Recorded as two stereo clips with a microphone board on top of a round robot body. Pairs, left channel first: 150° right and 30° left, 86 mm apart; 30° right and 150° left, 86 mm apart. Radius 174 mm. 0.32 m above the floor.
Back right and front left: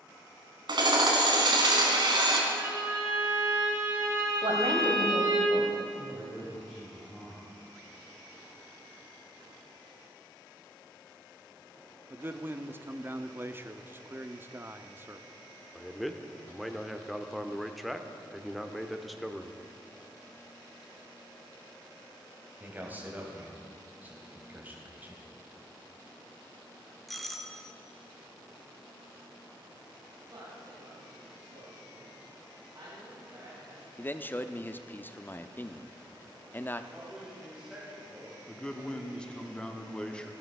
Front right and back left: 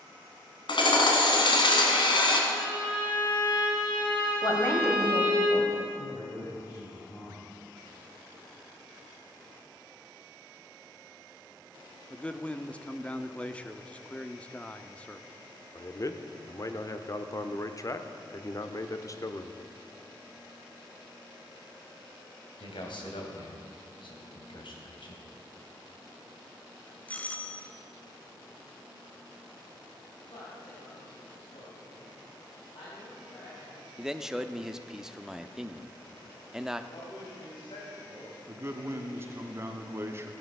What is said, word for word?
What rank are you hoping for? Well, I really wish it was mine. A good wind has come down the glacier, which is clearing the sky in a circle. I admit, I might not have got upon the right track had you not made that discovery. Take out sit up and catch the kitchen. He then showed me his piece for my opinion, and I... A good wind has come down the glacier.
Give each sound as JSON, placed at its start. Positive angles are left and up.
{"t": 0.7, "sound": "hammering", "azimuth_deg": -5, "distance_m": 2.5}
{"t": 2.5, "sound": "a violin", "azimuth_deg": -15, "distance_m": 5.0}
{"t": 4.4, "sound": "a woman speaking", "azimuth_deg": 20, "distance_m": 3.0}
{"t": 6.0, "sound": "a man speaking", "azimuth_deg": -70, "distance_m": 4.0}
{"t": 12.1, "sound": "a man speaking", "azimuth_deg": 25, "distance_m": 0.9}
{"t": 15.8, "sound": "a man speaking", "azimuth_deg": -60, "distance_m": 1.2}
{"t": 22.6, "sound": "a man speaking", "azimuth_deg": -40, "distance_m": 3.0}
{"t": 27.1, "sound": "a doorbell", "azimuth_deg": -65, "distance_m": 1.4}
{"t": 30.3, "sound": "a man speaking", "azimuth_deg": -20, "distance_m": 3.5}
{"t": 34.0, "sound": "a man speaking", "azimuth_deg": -135, "distance_m": 0.9}
{"t": 36.9, "sound": "a man speaking", "azimuth_deg": -55, "distance_m": 3.5}
{"t": 38.5, "sound": "a man speaking", "azimuth_deg": 140, "distance_m": 1.5}